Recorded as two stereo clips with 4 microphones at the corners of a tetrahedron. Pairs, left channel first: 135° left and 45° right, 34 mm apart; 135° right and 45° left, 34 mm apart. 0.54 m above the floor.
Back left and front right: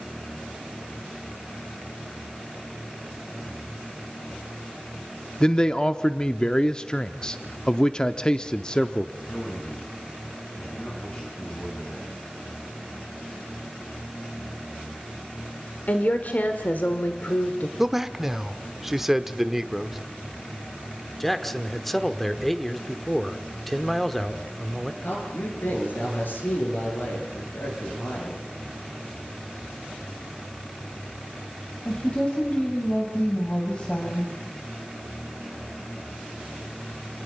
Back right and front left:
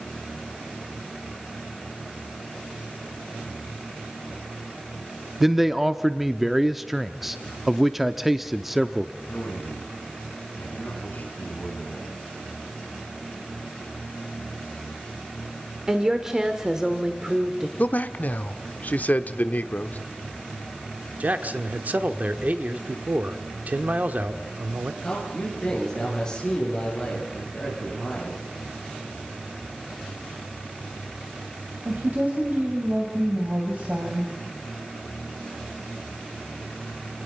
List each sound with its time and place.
5.4 s a man speaking: 120° left, 0.6 m
9.3 s a man speaking: 170° right, 5.5 m
15.9 s a woman speaking: 115° left, 1.5 m
17.8 s a man speaking: 125° right, 1.0 m
21.2 s a man speaking: 50° left, 1.2 m
25.0 s a man speaking: 155° left, 7.5 m
31.9 s a woman speaking: 80° left, 3 m